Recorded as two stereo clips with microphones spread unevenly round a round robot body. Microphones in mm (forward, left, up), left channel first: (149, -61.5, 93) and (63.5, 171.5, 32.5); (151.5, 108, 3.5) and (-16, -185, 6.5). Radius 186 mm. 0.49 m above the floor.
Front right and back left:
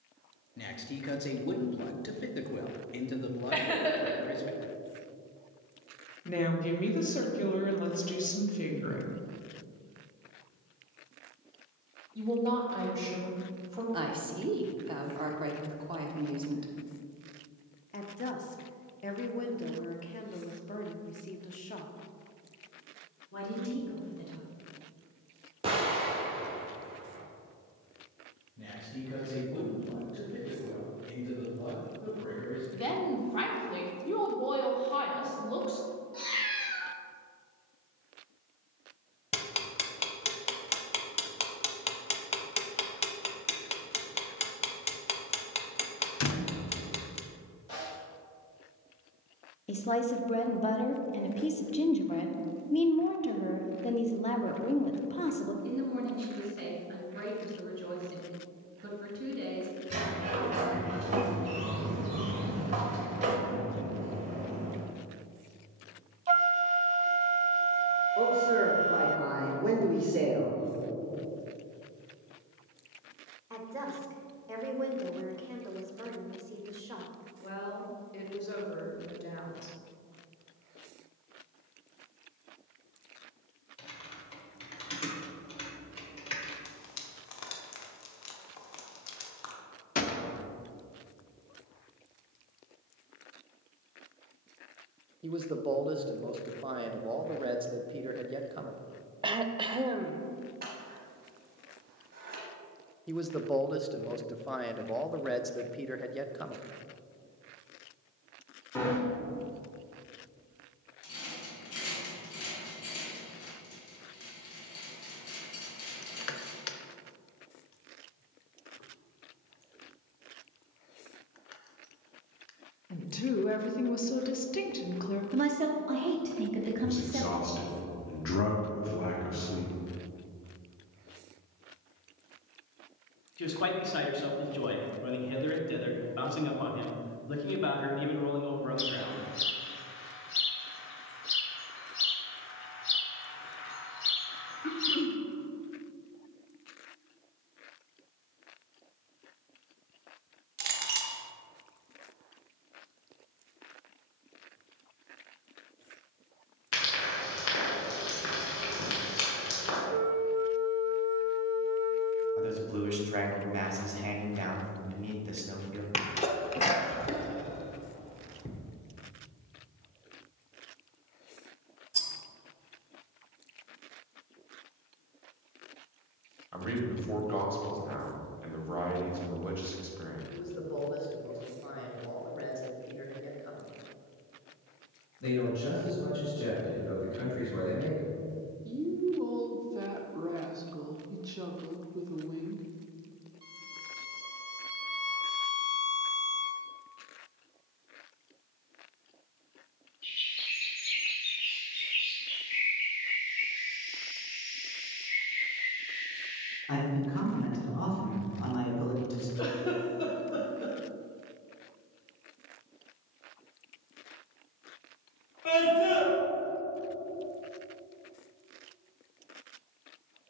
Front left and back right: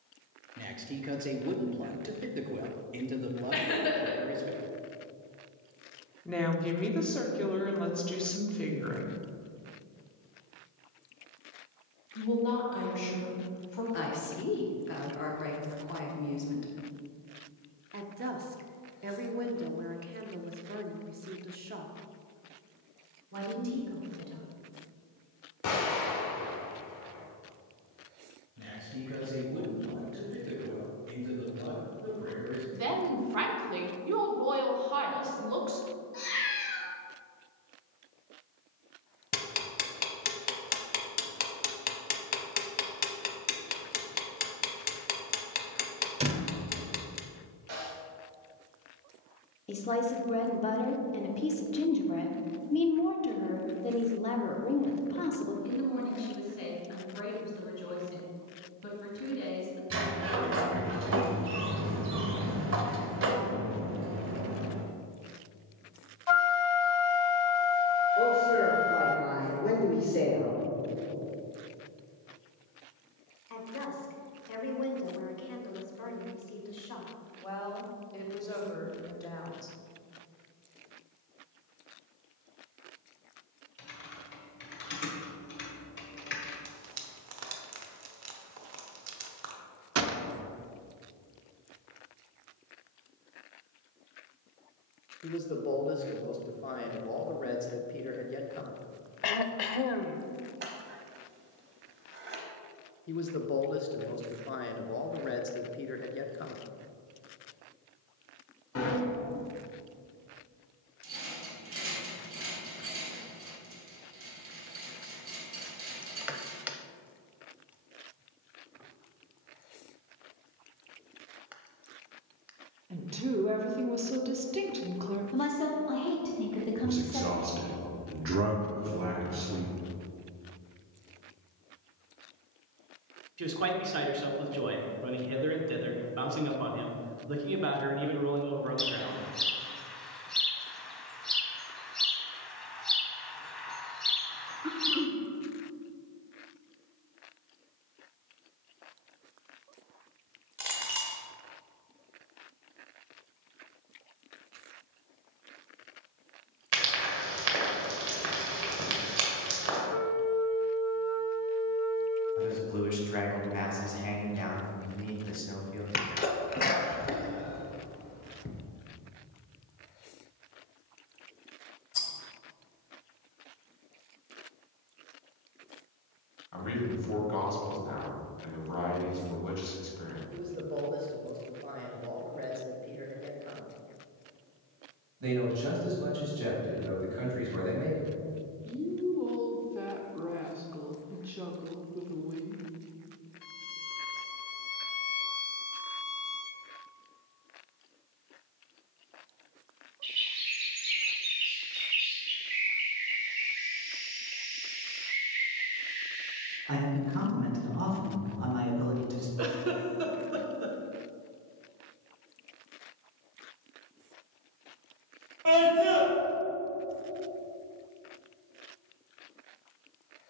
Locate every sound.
0.6 s a man speaking: 85° right, 0.9 m
3.5 s laughter: 20° left, 3 m
6.2 s a woman speaking: 20° right, 1.2 m
12.2 s a woman speaking: 40° left, 3 m
13.9 s a woman speaking: 90° left, 1.3 m
17.9 s a woman speaking: 120° right, 0.7 m
23.3 s a woman speaking: 95° right, 1.8 m
25.6 s an explosion: 60° left, 2 m
28.6 s a man speaking: 145° right, 3 m
32.7 s a woman speaking: 145° right, 1.1 m
36.1 s a cat meowing: 5° left, 1.8 m
39.3 s ticking: 5° right, 0.8 m
46.2 s a door slam: 50° right, 1.0 m
47.7 s a snare drum: 140° right, 2.5 m
49.7 s a woman speaking: straight ahead, 0.9 m
55.6 s a woman speaking: 65° left, 3.5 m
59.9 s a sliding door: straight behind, 0.5 m
66.3 s a flute: 40° left, 0.8 m
68.2 s a man speaking: 110° left, 1.2 m
73.5 s a woman speaking: 40° left, 2.0 m
77.4 s a woman speaking: 20° right, 2 m
83.8 s typing on a keyboard: 5° left, 1.7 m
86.7 s frying: 80° right, 1.0 m
90.0 s a gunshot: 130° right, 0.6 m
95.2 s a man speaking: 110° left, 0.8 m
99.2 s throat clearing: 40° left, 0.7 m
100.6 s scissors: straight behind, 0.7 m
103.1 s a man speaking: 40° left, 0.8 m
108.8 s a sliding door: 20° left, 1.9 m
111.0 s a rattle: 85° right, 1.8 m
116.0 s crushing: 35° right, 0.8 m
122.9 s a woman speaking: 95° right, 0.6 m
125.3 s a woman speaking: 125° left, 0.8 m
126.8 s a man speaking: 90° right, 0.9 m
133.4 s a man speaking: 85° right, 1.1 m
138.8 s a bird: 30° right, 1.1 m
144.6 s throat clearing: 50° right, 1.0 m
150.6 s a clink: 155° left, 0.6 m
156.7 s frying: 115° right, 1.9 m
159.9 s a flute: 90° left, 1.2 m
162.4 s a man speaking: 115° left, 1.5 m
165.9 s a sneeze: straight ahead, 1.6 m
171.9 s a rattle: 55° left, 2 m
176.5 s a man speaking: 35° left, 2.5 m
180.3 s a man speaking: 55° right, 2 m
185.2 s a man speaking: 120° right, 3.5 m
188.7 s a woman speaking: 160° left, 0.8 m
193.4 s a violin: 50° left, 1.8 m
200.0 s a bird: 110° right, 3 m
206.7 s a man speaking: 85° right, 1.9 m
209.4 s a giggle: 150° right, 0.9 m
215.4 s a scream: 110° right, 1.9 m